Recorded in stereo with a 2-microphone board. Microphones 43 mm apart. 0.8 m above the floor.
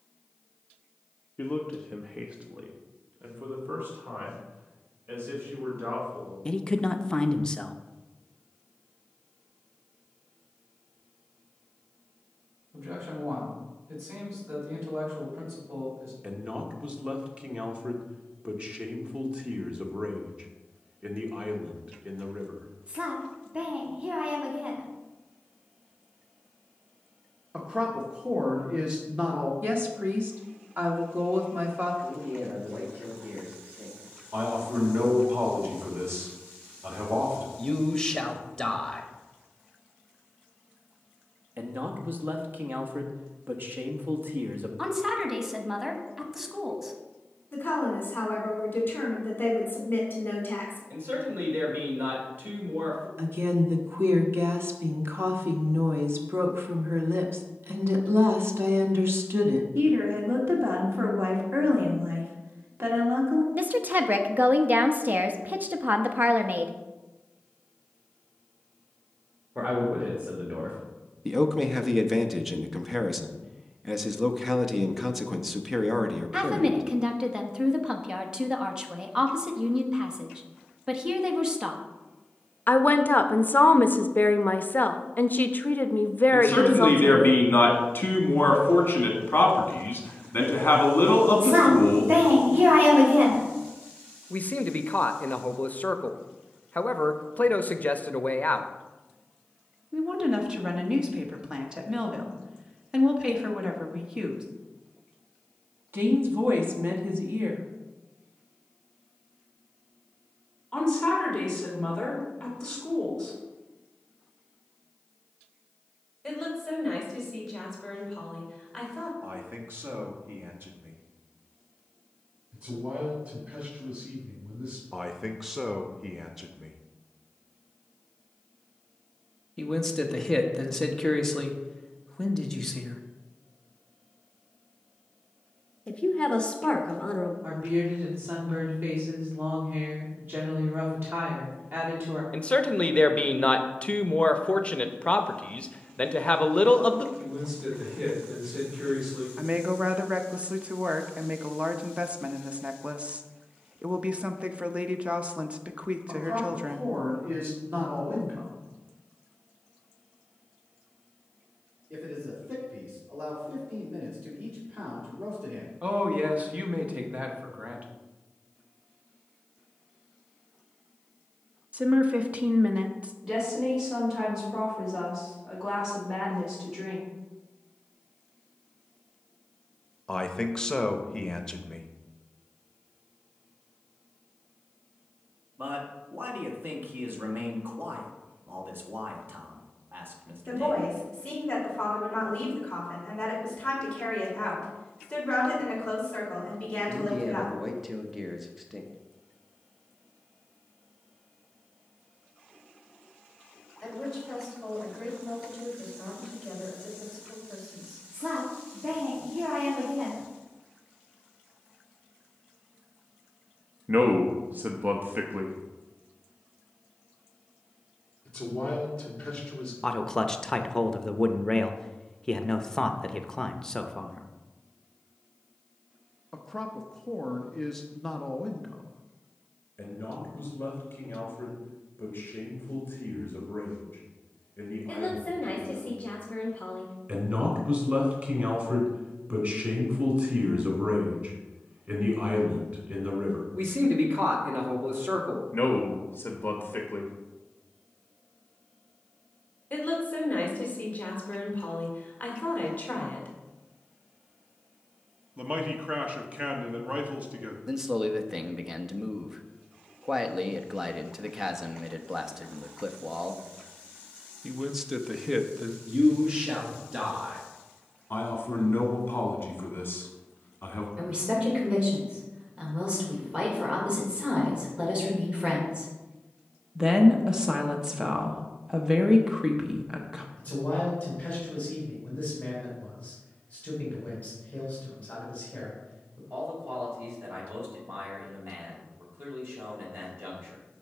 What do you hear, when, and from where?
1.4 s a man speaking: 40° left (ahead or behind), 0.7 m; by 6.3 s 70° right (ahead or behind), 4 m
6.5 s a man speaking: 20° left (ahead or behind), 0.5 m
12.7 s a man speaking: 75° right (ahead or behind), 3.5 m
16.2 s a man speaking: 30° right (ahead or behind), 1.1 m
22.9 s a woman speaking: 30° right (ahead or behind), 1.4 m
27.5 s a man speaking: 25° right (ahead or behind), 1.0 m
29.6 s a woman speaking: 50° right (ahead or behind), 1.2 m
32.0 s a man speaking: 65° right (ahead or behind), 2 m
34.3 s a man speaking: 80° right, 2.5 m
37.6 s a man speaking: 10° left (ahead or behind), 0.8 m
41.6 s a man speaking: 55° right (ahead or behind), 1.1 m
44.8 s a woman speaking: 10° right (ahead or behind), 1.1 m
47.5 s a woman speaking: 50° left (ahead or behind), 3 m
50.9 s a man speaking: 60° right (ahead or behind), 2.5 m
53.2 s a woman speaking: 75° right (ahead or behind), 1.2 m
59.8 s a woman speaking: 70° right (ahead or behind), 1.6 m
63.5 s a woman speaking: 45° right (ahead or behind), 0.6 m
69.5 s a man speaking: 45° right (ahead or behind), 1.4 m
71.2 s a man speaking: 5° right (ahead or behind), 0.6 m
76.3 s a woman speaking: 20° right (ahead or behind), 0.9 m
82.7 s a woman speaking: 45° left (ahead or behind), 0.5 m
86.3 s a man speaking: 50° left (ahead or behind), 1.6 m
91.4 s a woman speaking: 60° right (ahead or behind), 2.5 m
94.3 s a man speaking: 40° left (ahead or behind), 0.5 m
99.9 s a woman speaking: 20° right (ahead or behind), 1.2 m
105.9 s a woman speaking: 60° right (ahead or behind), 1.4 m
110.7 s a woman speaking: 15° left (ahead or behind), 2.5 m
116.2 s a woman speaking: centre (ahead or behind), 3 m
119.2 s a man speaking: 55° right (ahead or behind), 1.6 m
122.5 s a man speaking: 45° right (ahead or behind), 2.5 m
124.9 s a man speaking: 10° right (ahead or behind), 0.6 m
129.6 s a man speaking: 10° left (ahead or behind), 0.9 m
135.9 s a woman speaking: 20° left (ahead or behind), 0.9 m
137.4 s a woman speaking: 65° right (ahead or behind), 1.8 m
142.3 s a man speaking: 30° left (ahead or behind), 0.6 m
147.2 s a man speaking: 10° right (ahead or behind), 2 m
149.4 s a woman speaking: 30° right (ahead or behind), 0.6 m
156.1 s a man speaking: 65° right (ahead or behind), 2 m
161.9 s a man speaking: 70° right (ahead or behind), 2.5 m
165.8 s a man speaking: 35° right (ahead or behind), 1.1 m
171.7 s a woman speaking: 35° right (ahead or behind), 0.7 m
173.2 s a woman speaking: 10° right (ahead or behind), 2.5 m
180.1 s a man speaking: 15° left (ahead or behind), 0.7 m
185.6 s a man speaking: 55° right (ahead or behind), 1.5 m
190.5 s a woman speaking: 15° left (ahead or behind), 2.5 m
196.9 s a man speaking: 5° right (ahead or behind), 0.6 m
203.8 s a woman speaking: 5° left (ahead or behind), 4 m
208.1 s a woman speaking: 25° right (ahead or behind), 2 m
213.9 s a man speaking: 45° right (ahead or behind), 0.7 m
218.2 s a man speaking: 20° left (ahead or behind), 2.5 m
219.8 s a man speaking: 15° left (ahead or behind), 0.6 m
226.3 s a man speaking: 10° left (ahead or behind), 0.6 m
229.8 s a man speaking: 55° left (ahead or behind), 2.5 m
234.9 s a woman speaking: 30° left (ahead or behind), 1.2 m
237.1 s a man speaking: 45° right (ahead or behind), 3 m
243.5 s a man speaking: 60° right (ahead or behind), 1.6 m
245.5 s a man speaking: 45° left (ahead or behind), 0.9 m
249.7 s a woman speaking: 40° left (ahead or behind), 1.9 m
255.4 s a man speaking: 35° right (ahead or behind), 1.0 m
257.7 s a man speaking: 10° right (ahead or behind), 0.7 m
264.4 s a man speaking: 10° right (ahead or behind), 0.6 m
265.9 s a man speaking: 25° right (ahead or behind), 1.2 m
268.1 s a man speaking: 55° left (ahead or behind), 1.8 m
271.0 s a woman speaking: 25° right (ahead or behind), 3 m
276.8 s a woman speaking: 15° right (ahead or behind), 0.7 m
280.4 s a man speaking: 30° left (ahead or behind), 3 m
286.3 s a man speaking: 75° right (ahead or behind), 3.5 m